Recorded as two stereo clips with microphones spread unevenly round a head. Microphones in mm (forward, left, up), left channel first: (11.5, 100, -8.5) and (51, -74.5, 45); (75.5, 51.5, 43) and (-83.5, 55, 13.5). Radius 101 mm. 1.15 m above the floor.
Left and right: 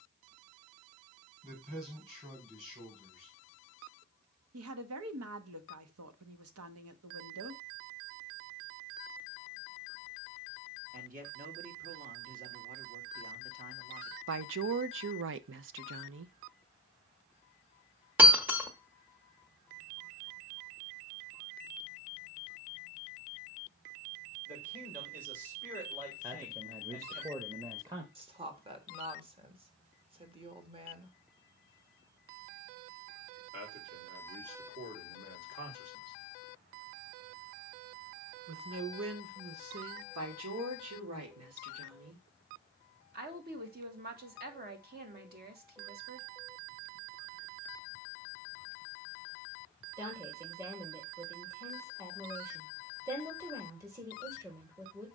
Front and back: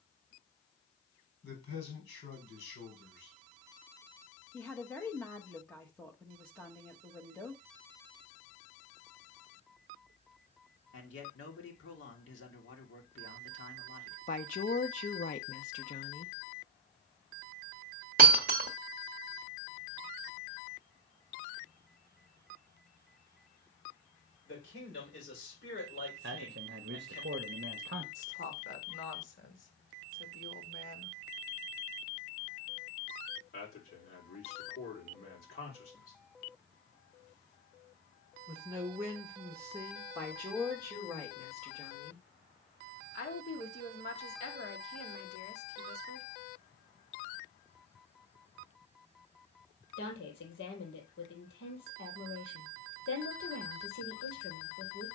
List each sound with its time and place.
1.4 s a man speaking: 15° right, 4.5 m
4.5 s a woman speaking: 85° right, 1.1 m
10.9 s a man speaking: 30° right, 2.0 m
14.3 s a woman speaking: 55° right, 0.6 m
18.2 s breaking glass: 140° right, 1.0 m
24.4 s a man speaking: 30° right, 5 m
26.2 s a man speaking: 150° right, 0.7 m
28.1 s a woman speaking: 15° right, 1.7 m
33.5 s a man speaking: 45° right, 3.5 m
38.5 s a man speaking: 105° right, 1.6 m
40.1 s a woman speaking: 95° right, 2.5 m
43.1 s a woman speaking: 35° right, 1.9 m
50.0 s a woman speaking: 5° right, 5 m